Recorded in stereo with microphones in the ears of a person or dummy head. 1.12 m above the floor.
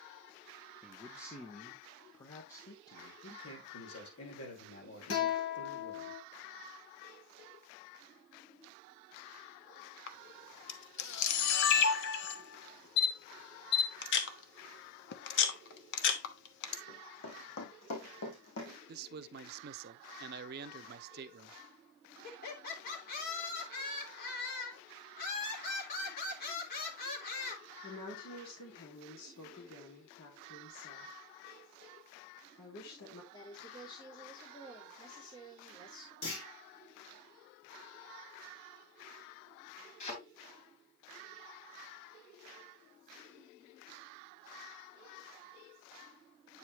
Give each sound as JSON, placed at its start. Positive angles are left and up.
{"t": 0.8, "sound": "a man speaking", "side_deg": -5, "distance_m": 0.7}
{"t": 3.2, "sound": "a man speaking", "side_deg": 80, "distance_m": 3.0}
{"t": 5.1, "sound": "a guitar", "side_deg": 75, "distance_m": 2.5}
{"t": 10.1, "sound": "a camera shutter", "side_deg": 65, "distance_m": 1.1}
{"t": 16.9, "sound": "running footsteps", "side_deg": 65, "distance_m": 3.5}
{"t": 18.9, "sound": "a man speaking", "side_deg": -50, "distance_m": 0.6}
{"t": 22.2, "sound": "laughter", "side_deg": 50, "distance_m": 3.0}
{"t": 27.8, "sound": "a woman speaking", "side_deg": 70, "distance_m": 3.0}
{"t": 33.3, "sound": "a woman speaking", "side_deg": 30, "distance_m": 3.0}
{"t": 36.2, "sound": "a clunk", "side_deg": 75, "distance_m": 2.5}
{"t": 40.0, "sound": "a thud", "side_deg": 40, "distance_m": 3.5}